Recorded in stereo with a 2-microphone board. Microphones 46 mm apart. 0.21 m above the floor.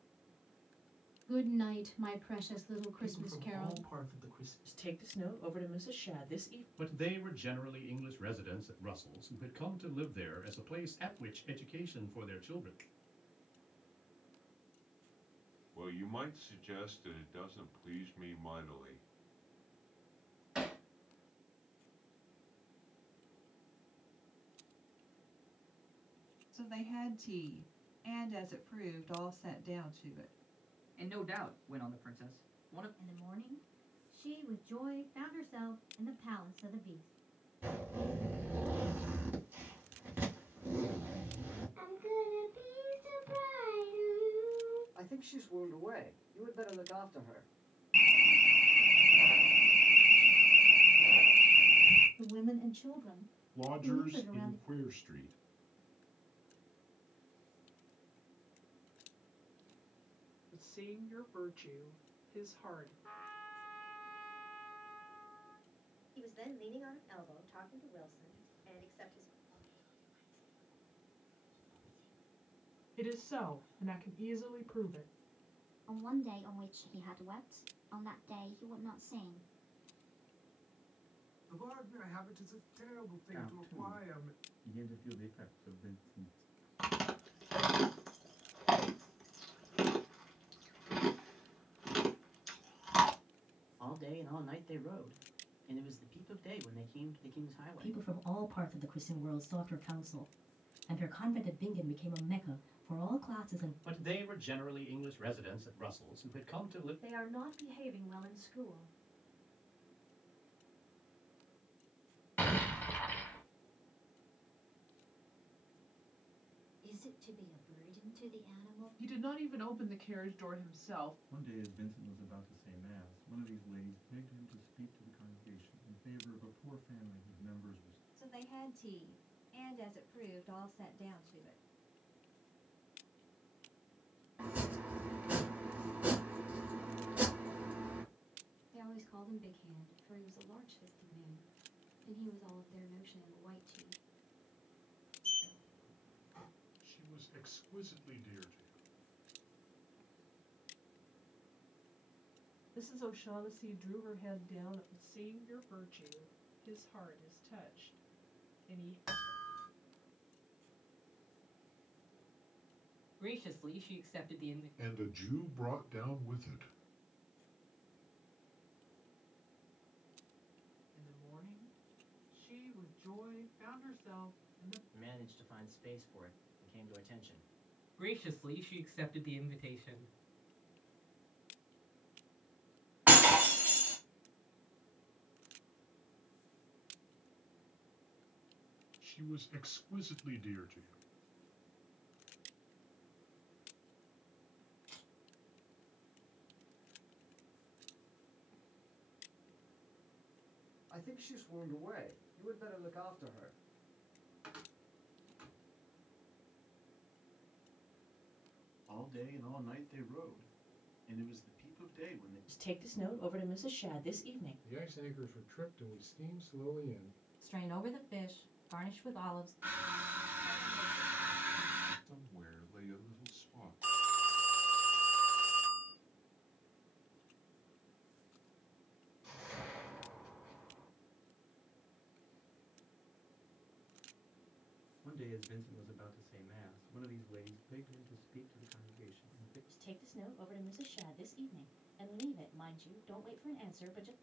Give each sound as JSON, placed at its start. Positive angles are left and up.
{"t": 1.3, "sound": "a woman speaking", "side_deg": -15, "distance_m": 1.0}
{"t": 3.0, "sound": "a woman speaking", "side_deg": -30, "distance_m": 1.8}
{"t": 4.7, "sound": "a woman speaking", "side_deg": 10, "distance_m": 2.0}
{"t": 6.8, "sound": "a man speaking", "side_deg": -10, "distance_m": 2.0}
{"t": 12.8, "sound": "a finger snap", "side_deg": 5, "distance_m": 1.7}
{"t": 15.8, "sound": "a man speaking", "side_deg": -20, "distance_m": 1.0}
{"t": 20.6, "sound": "hammering", "side_deg": -15, "distance_m": 1.3}
{"t": 26.5, "sound": "a woman speaking", "side_deg": -5, "distance_m": 1.3}
{"t": 31.0, "sound": "a man speaking", "side_deg": -30, "distance_m": 1.8}
{"t": 33.0, "sound": "a woman speaking", "side_deg": -30, "distance_m": 1.2}
{"t": 37.6, "sound": "a zipper", "side_deg": -40, "distance_m": 0.9}
{"t": 41.8, "sound": "singing", "side_deg": -45, "distance_m": 0.5}
{"t": 45.0, "sound": "a man speaking", "side_deg": -25, "distance_m": 1.3}
{"t": 47.9, "sound": "an alarm", "side_deg": 10, "distance_m": 0.7}
{"t": 52.2, "sound": "a woman speaking", "side_deg": 5, "distance_m": 1.6}
{"t": 53.5, "sound": "a man speaking", "side_deg": -15, "distance_m": 1.1}
{"t": 60.5, "sound": "a woman speaking", "side_deg": -15, "distance_m": 1.7}
{"t": 63.0, "sound": "a trumpet", "side_deg": 15, "distance_m": 1.4}
{"t": 66.2, "sound": "a woman speaking", "side_deg": 0, "distance_m": 1.1}
{"t": 68.3, "sound": "whispering", "side_deg": -30, "distance_m": 1.7}
{"t": 73.0, "sound": "a woman speaking", "side_deg": 0, "distance_m": 1.6}
{"t": 75.9, "sound": "a woman speaking", "side_deg": -35, "distance_m": 1.4}
{"t": 81.5, "sound": "a man speaking", "side_deg": -15, "distance_m": 2.0}
{"t": 83.3, "sound": "a man speaking", "side_deg": 25, "distance_m": 1.0}
{"t": 86.8, "sound": "chewing", "side_deg": 5, "distance_m": 0.7}
{"t": 93.8, "sound": "a man speaking", "side_deg": -20, "distance_m": 1.1}
{"t": 97.8, "sound": "a woman speaking", "side_deg": -5, "distance_m": 1.6}
{"t": 103.8, "sound": "a man speaking", "side_deg": -20, "distance_m": 1.3}
{"t": 107.0, "sound": "a woman speaking", "side_deg": -20, "distance_m": 1.0}
{"t": 112.4, "sound": "an explosion", "side_deg": 40, "distance_m": 0.7}
{"t": 116.8, "sound": "a woman speaking", "side_deg": -5, "distance_m": 1.5}
{"t": 119.0, "sound": "a woman speaking", "side_deg": 0, "distance_m": 1.3}
{"t": 121.3, "sound": "a man speaking", "side_deg": -20, "distance_m": 1.6}
{"t": 128.2, "sound": "a woman speaking", "side_deg": 10, "distance_m": 1.1}
{"t": 134.4, "sound": "chopping", "side_deg": -35, "distance_m": 0.9}
{"t": 138.7, "sound": "a woman speaking", "side_deg": 5, "distance_m": 1.7}
{"t": 145.2, "sound": "a sliding door", "side_deg": 25, "distance_m": 1.8}
{"t": 146.8, "sound": "a man speaking", "side_deg": 20, "distance_m": 1.9}
{"t": 152.8, "sound": "a woman speaking", "side_deg": 25, "distance_m": 1.0}
{"t": 154.9, "sound": "a woman speaking", "side_deg": 25, "distance_m": 2.0}
{"t": 159.1, "sound": "a chime", "side_deg": -5, "distance_m": 2.0}
{"t": 163.2, "sound": "a man speaking", "side_deg": 0, "distance_m": 1.3}
{"t": 164.8, "sound": "a man speaking", "side_deg": 0, "distance_m": 1.7}
{"t": 170.9, "sound": "a woman speaking", "side_deg": -25, "distance_m": 1.3}
{"t": 174.9, "sound": "a man speaking", "side_deg": -20, "distance_m": 1.6}
{"t": 178.0, "sound": "a man speaking", "side_deg": 10, "distance_m": 2.0}
{"t": 183.1, "sound": "breaking glass", "side_deg": -35, "distance_m": 1.0}
{"t": 189.0, "sound": "a man speaking", "side_deg": -5, "distance_m": 2.0}
{"t": 194.9, "sound": "a camera shutter", "side_deg": 20, "distance_m": 1.7}
{"t": 200.9, "sound": "a man speaking", "side_deg": -35, "distance_m": 1.4}
{"t": 204.4, "sound": "a cupboard door", "side_deg": -25, "distance_m": 1.0}
{"t": 208.9, "sound": "a man speaking", "side_deg": 5, "distance_m": 1.7}
{"t": 212.5, "sound": "a woman speaking", "side_deg": 15, "distance_m": 1.9}
{"t": 214.6, "sound": "a man speaking", "side_deg": 30, "distance_m": 1.6}
{"t": 217.4, "sound": "a woman speaking", "side_deg": 30, "distance_m": 1.1}
{"t": 219.6, "sound": "crushing", "side_deg": -45, "distance_m": 0.5}
{"t": 222.1, "sound": "a man speaking", "side_deg": 0, "distance_m": 1.0}
{"t": 223.8, "sound": "a phone ringing", "side_deg": -35, "distance_m": 1.0}
{"t": 229.2, "sound": "a whoosh", "side_deg": -5, "distance_m": 1.7}
{"t": 235.0, "sound": "a man speaking", "side_deg": 15, "distance_m": 1.8}
{"t": 239.7, "sound": "a woman speaking", "side_deg": 0, "distance_m": 1.4}